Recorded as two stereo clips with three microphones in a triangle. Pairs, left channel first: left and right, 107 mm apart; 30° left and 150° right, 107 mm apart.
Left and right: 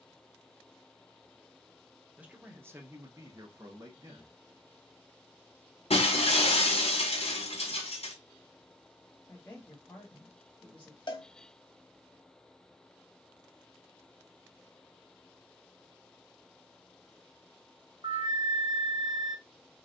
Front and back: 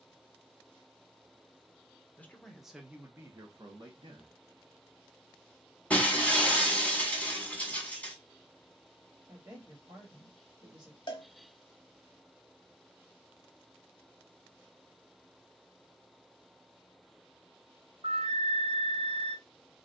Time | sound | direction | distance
2.2 | a man speaking | 25° right | 1.0 m
5.9 | breaking glass | 105° left | 1.7 m
9.3 | a woman speaking | 165° left | 1.7 m
11.1 | a cowbell | 65° left | 1.1 m
18.0 | a flute | 130° right | 1.1 m